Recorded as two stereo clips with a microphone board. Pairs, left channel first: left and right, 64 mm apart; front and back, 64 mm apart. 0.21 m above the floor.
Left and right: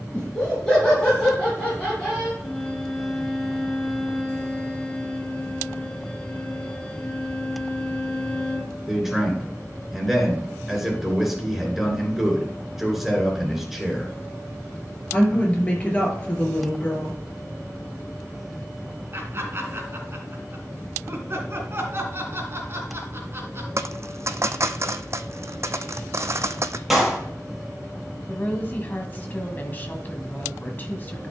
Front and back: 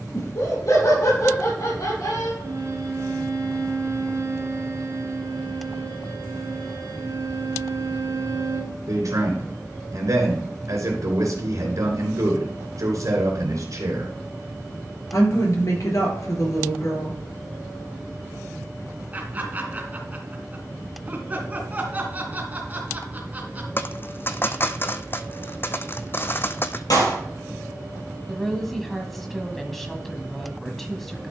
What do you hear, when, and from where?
0.1 s laughter: 10° left, 3.5 m; by 2.3 s 15° left, 5.5 m
2.4 s a violin: 170° left, 2.5 m
8.9 s a man speaking: 175° right, 3.5 m
15.1 s a woman speaking: 20° left, 3.5 m
19.1 s laughter: 125° right, 3 m
23.8 s a dropped coin: 55° right, 0.6 m
26.9 s a clap: 5° right, 4.5 m
28.3 s a woman speaking: 85° left, 1.4 m